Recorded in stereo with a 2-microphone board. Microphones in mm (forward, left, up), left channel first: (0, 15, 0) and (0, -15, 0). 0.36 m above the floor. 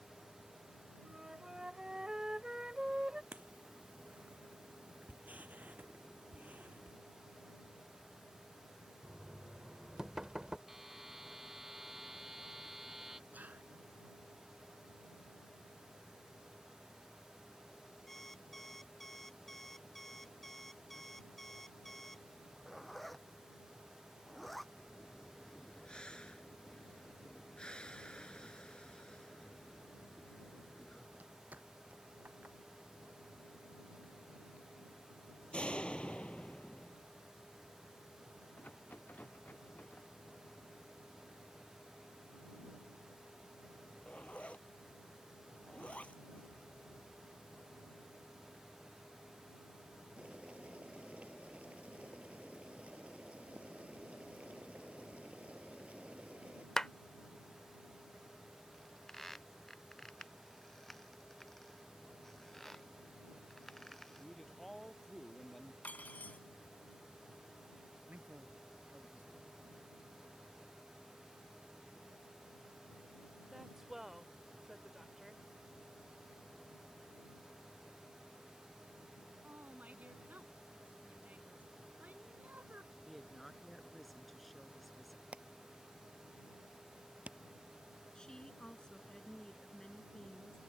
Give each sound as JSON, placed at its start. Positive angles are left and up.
{"t": 1.0, "sound": "a flute", "side_deg": -30}
{"t": 3.3, "sound": "writing", "side_deg": -70}
{"t": 9.0, "sound": "knocking", "side_deg": -25}
{"t": 10.7, "sound": "a buzzer", "side_deg": -10}
{"t": 13.3, "sound": "whispering", "side_deg": -75}
{"t": 18.1, "sound": "an alarm clock", "side_deg": 10}
{"t": 22.3, "sound": "a zipper", "side_deg": 5}
{"t": 24.8, "sound": "breathing", "side_deg": 35}
{"t": 31.1, "sound": "footsteps", "side_deg": -65}
{"t": 35.5, "sound": "a door slam", "side_deg": 35}
{"t": 38.6, "sound": "a rattle", "side_deg": 80}
{"t": 43.7, "sound": "a zipper", "side_deg": 45}
{"t": 50.2, "sound": "boiling", "side_deg": -50}
{"t": 56.8, "sound": "a clap", "side_deg": 20}
{"t": 58.7, "sound": "a squeak", "side_deg": 15}
{"t": 64.2, "sound": "a man speaking", "side_deg": 5}
{"t": 65.8, "sound": "cutlery clinking", "side_deg": 75}
{"t": 68.1, "sound": "a man speaking", "side_deg": -70}
{"t": 73.5, "sound": "a woman speaking", "side_deg": -15}
{"t": 79.4, "sound": "a woman speaking", "side_deg": -70}
{"t": 83.1, "sound": "a woman speaking", "side_deg": 0}
{"t": 85.3, "sound": "hammering", "side_deg": -45}
{"t": 88.2, "sound": "a woman speaking", "side_deg": 30}